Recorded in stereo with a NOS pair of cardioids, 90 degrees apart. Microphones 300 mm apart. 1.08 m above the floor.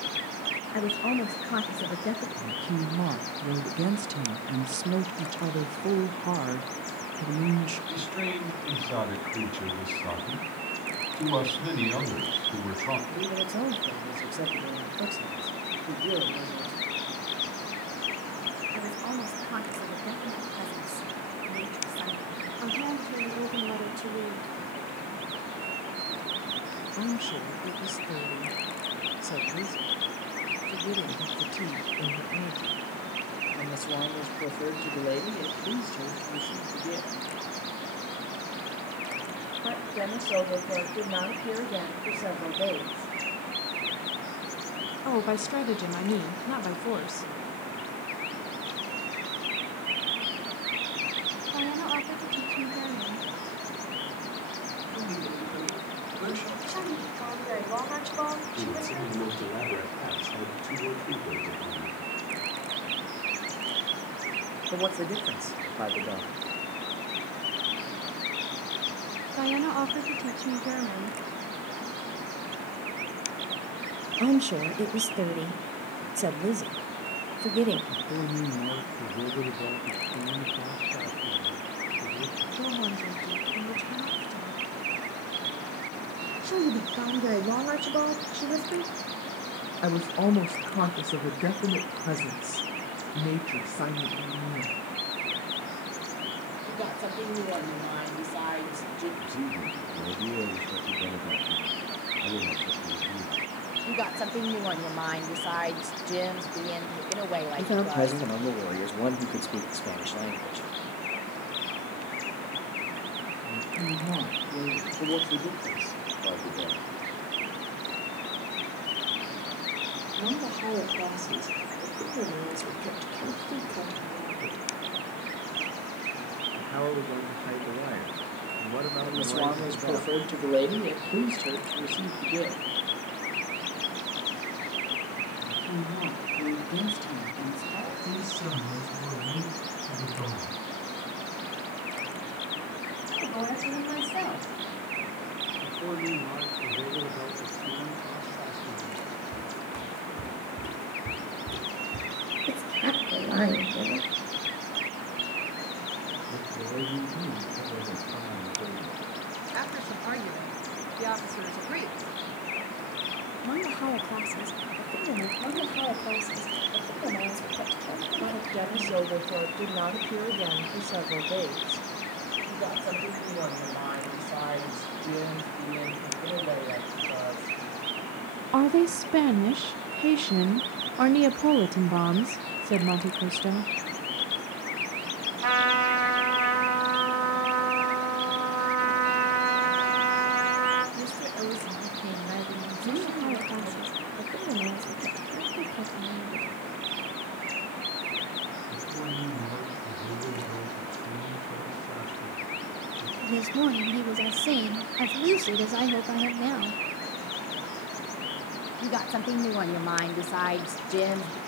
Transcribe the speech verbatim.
I was almost conscious of a difficulty. King Mark rode against him and smote each other full hard, for the moon shook. The strange exotic creature was shocking to us many others who were shocked. Even its own thing was acceptable in footsteps. It really was. I was almost conscious of a definite presence, nature silent. I handed her an open letter to read. I'm sure it was thirty, said Lizzie, forgetting the fatigue in her energy. When Miss Wong was preferred to the lady, it pleased her to receive the gift. But Dennis Overthorpe did not appear again for several days. Oh, by stratagem, I mean, not by force. Diana offered to teach me German. Shall we call her a long archbald? She was her. The most elaborate hats had two or three words upon them. But what's the difference? Cried the dog. Diana offered to teach me German. I'm sure it was thirty, said Lizzie, forgetting. Poor new Mark bewildered about the clean flash shot. Four hundred deep in the top. Shall you be gone very long, Archibald? She whispered. I was almost conscious of a definite presence, nature silently near. You got something new on your mind besides gypsy? The idea is what you've done about me. I will have something to do. You got something new on your mind besides Jim's being taken away like he found present among the warriors one who could speak the Spanish language. Mm-hmm. Well, so what's the difference? Cried the dog. Among the higher classes, the poorer males were kept carefully cut and rounded. How are we going to hide the wire? And what about Miss Wong was preferred to the lady? It pleased her to receive the gift. King Mark rode against him and all these summoners were linked to the dawn. I'll go after him myself. Before me, Mark was able about the steam It's Captain Lion, brother. The way you do, it was a fine thing. After some argument, the officers agreed. Among the higher classes, Among the higher classes, the four males were kept carefully. But Dennis Overthorpe did not appear again for several days. You got something new on your mind besides Jim's being taken away like he was. Are they Spanish, Haitian, or Neapolitan bombs? Said Monte Cristo. Mister Ozone came riding in the higher classes. The four males were kept carefully cut and rounded. This morning he was as sane, as lucid as I hope I am now. You got something new on your mind besides Jim's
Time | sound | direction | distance
0.7 | a woman speaking | 35° left | 1.1 m
2.4 | a woman speaking | 50° right | 0.7 m
7.9 | a man speaking | 5° right | 4.5 m
13.1 | a man speaking | 45° right | 1.6 m
18.7 | a woman speaking | 65° right | 2 m
22.6 | a woman speaking | 50° right | 1.2 m
27.0 | a woman speaking | 45° left | 0.7 m
33.5 | a man speaking | 30° left | 1.6 m
39.6 | a woman speaking | 5° right | 2.5 m
45.0 | a woman speaking | 65° left | 1.1 m
51.5 | a woman speaking | 70° right | 1.0 m
54.9 | a man speaking | 55° right | 4.5 m
56.7 | a woman speaking | 5° right | 5 m
58.5 | a man speaking | 25° left | 2.5 m
64.7 | a man speaking | 10° right | 1.3 m
69.4 | a woman speaking | 55° right | 0.6 m
74.2 | a woman speaking | 25° right | 1.0 m
77.9 | a man speaking | 40° left | 0.7 m
82.6 | a woman speaking | 35° left | 1.2 m
86.4 | a woman speaking | 45° right | 0.9 m
89.8 | a woman speaking | 40° left | 1.0 m
96.7 | a woman speaking | 20° right | 3 m
99.2 | a man speaking | 5° right | 1.7 m
103.9 | a woman speaking | straight ahead | 1.1 m
107.6 | a man speaking | 20° left | 1.6 m
113.5 | a woman speaking | 5° right | 1.8 m
115.0 | a man speaking | 25° left | 2.5 m
120.2 | a woman speaking | 20° right | 3 m
126.5 | a man speaking | 55° right | 1.3 m
129.0 | a man speaking | 15° right | 1.9 m
135.4 | a woman speaking | 50° left | 2 m
137.7 | a man speaking | 5° right | 5 m
143.1 | a woman speaking | 20° left | 3 m
145.6 | a man speaking | 10° right | 2 m
149.3 | footsteps | 65° right | 3.5 m
152.5 | a woman speaking | 25° right | 2.5 m
156.3 | a man speaking | 20° right | 3.5 m
159.5 | a woman speaking | 45° right | 1.2 m
163.4 | a woman speaking | 60° left | 0.8 m
165.4 | a woman speaking | 15° left | 3 m
168.2 | a woman speaking | 20° right | 1.5 m
172.5 | a woman speaking | 45° right | 4 m
178.5 | a woman speaking | 70° right | 0.5 m
185.4 | a trumpet | 70° right | 2.5 m
190.9 | a woman speaking | 70° right | 1.4 m
192.8 | a woman speaking | 45° right | 0.7 m
198.7 | a man speaking | 65° right | 4 m
203.2 | a woman speaking | 60° right | 0.7 m
208.8 | a woman speaking | 60° left | 0.7 m